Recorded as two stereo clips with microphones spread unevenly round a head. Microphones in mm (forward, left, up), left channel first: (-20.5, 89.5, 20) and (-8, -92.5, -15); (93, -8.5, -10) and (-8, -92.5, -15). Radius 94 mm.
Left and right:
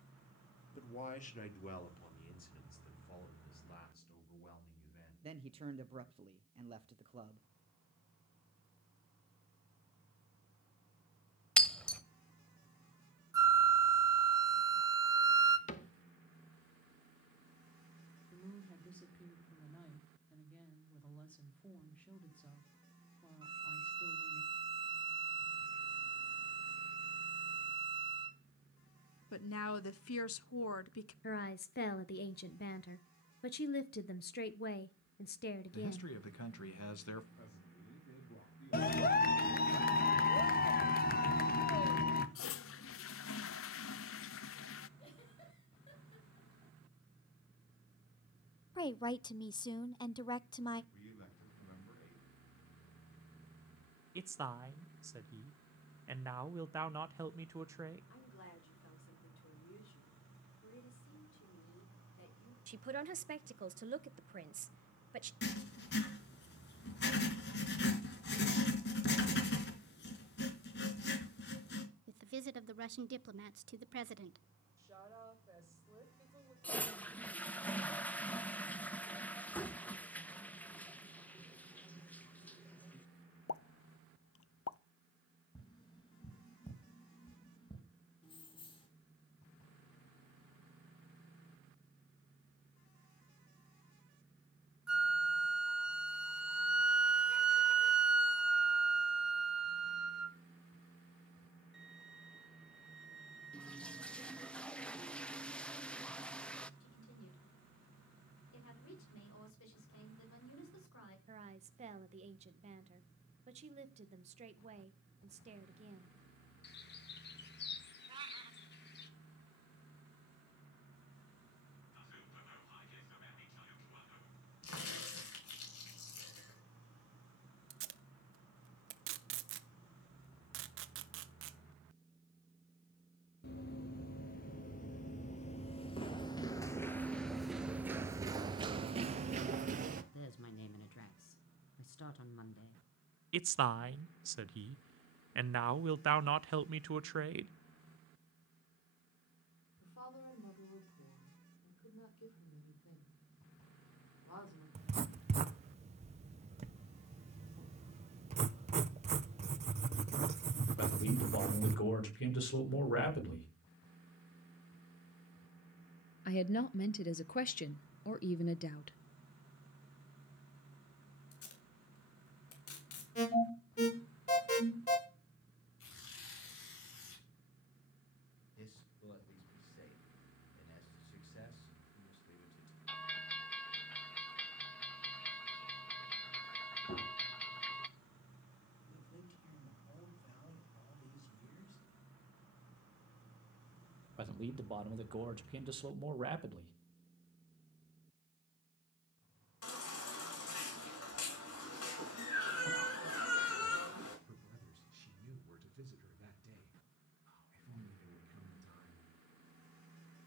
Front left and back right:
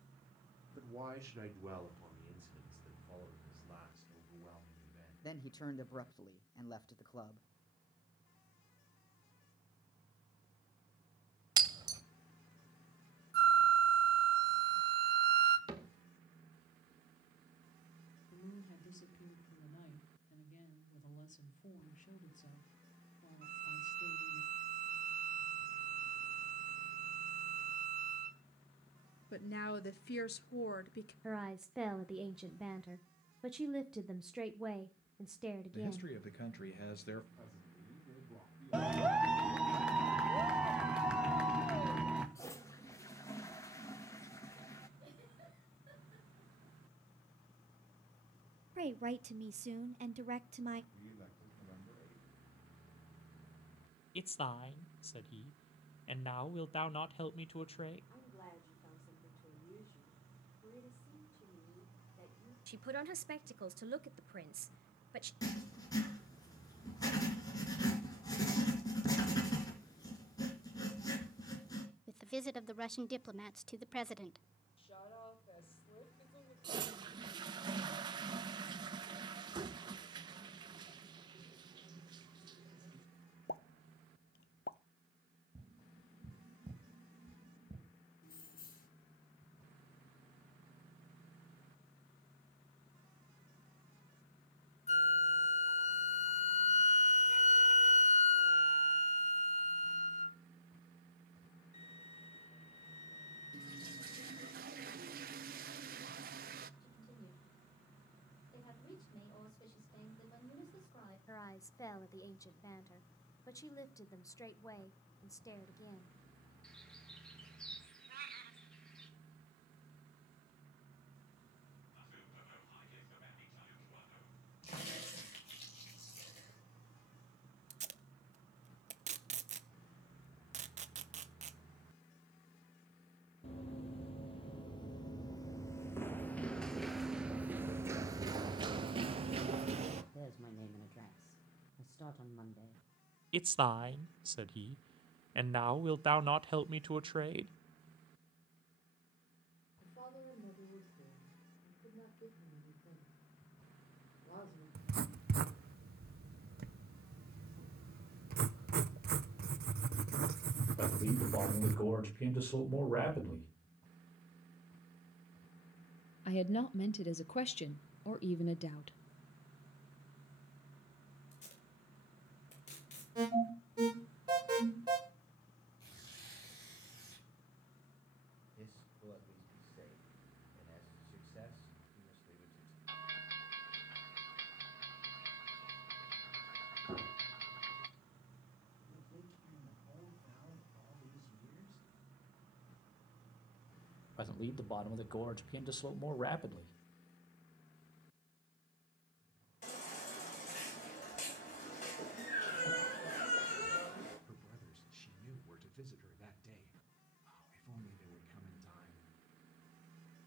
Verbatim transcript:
But why should I dwell upon the incidents that followed this last overwhelming event? Then he turned abruptly and left the club. The moon had disappeared from the night, and again, with a lessened form, showed itself, while I still waited. But now the fierce horde became... Her eyes fell at the ancient banter, but she lifted them straightway and stared again. The history of the country has their... Pray write to me soon and direct to my... It's thine, said he, and now wilt thou not help me to a tray? She put on her spectacles to look at the prince, but she... With the visit of the Russian diplomats to the president. Shut off that slip. Her eyes fell at the ancient banter, but she lifted them straightway and stared again. Start on Monday. It's thine, said he, and now wilt thou not help me to a trade? The father and mother were poor, and could not give him anything. Rosalind. But the along the gorge began to slope more rapidly. I had not meant it as a question, or even a doubt. This will at least be safe, and as to success, we must leave it to... Have they turned the hole down all these years? Presently, the bottom of the gorge began to slope more rapidly. Visit her that day. Oh, if only they would come in time.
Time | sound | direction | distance
0.8 | a man speaking | 150° left | 2 m
5.2 | a man speaking | 25° right | 0.9 m
11.6 | breaking glass | 165° left | 1.7 m
13.3 | a flute | 160° right | 1.9 m
15.7 | a cupboard door | 150° left | 1.6 m
18.3 | a woman speaking | 10° left | 3.5 m
23.4 | a violin | 155° right | 3 m
29.3 | a woman speaking | 70° left | 0.8 m
31.2 | a woman speaking | 130° left | 1.0 m
35.7 | a man speaking | 80° left | 1.7 m
37.4 | a man speaking | 130° left | 4 m
38.7 | a clap | 135° left | 1.6 m
42.4 | a toilet flushing | 115° left | 0.7 m
45.0 | a giggle | 155° left | 7.5 m
48.8 | a woman speaking | 160° left | 0.6 m
50.9 | a man speaking | 110° left | 7.5 m
54.1 | a man speaking | 10° right | 1.0 m
58.1 | a woman speaking | 115° left | 5.5 m
62.7 | a man speaking | 140° right | 1.2 m
65.4 | writing | 110° left | 3.5 m
72.1 | a woman speaking | 45° right | 0.7 m
74.8 | a woman speaking | 10° right | 5.5 m
76.6 | a toilet flushing | 165° left | 0.8 m
83.5 | a pop | 65° left | 0.6 m
85.5 | tapping | 155° left | 4 m
88.2 | keys jangling | 30° left | 4 m
94.9 | a flute | straight ahead | 1.2 m
101.7 | a violin | 5° left | 3 m
103.5 | a toilet flushing | 175° left | 0.8 m
106.8 | a woman speaking | 110° left | 7.5 m
111.3 | a woman speaking | 30° right | 1.8 m
116.6 | a bird | 125° left | 2 m
118.1 | a cat meowing | 155° right | 2.5 m
121.9 | whispering | 105° left | 8 m
124.6 | a crack | 100° left | 7 m
127.7 | tape being pulled | 105° right | 1.7 m
133.4 | running footsteps | 85° left | 3 m
140.1 | a woman speaking | 115° left | 1.3 m
143.3 | a man speaking | 85° right | 0.7 m
149.8 | a woman speaking | 95° left | 5 m
154.8 | writing | 145° right | 1.3 m
160.8 | a man speaking | 120° left | 7 m
166.2 | a woman speaking | 70° left | 0.7 m
171.3 | tape being pulled | 95° left | 4.5 m
173.2 | an alarm | 150° left | 7 m
175.8 | tearing paper | 110° left | 6.5 m
178.6 | a man speaking | 120° left | 5.5 m
182.9 | a bell | 155° left | 1.0 m
186.9 | a gunshot | 140° left | 6.5 m
188.8 | a man speaking | 145° left | 7.5 m
194.2 | a man speaking | 20° right | 2 m
199.6 | a baby crying | 95° left | 6.5 m
204.3 | a man speaking | 45° right | 4 m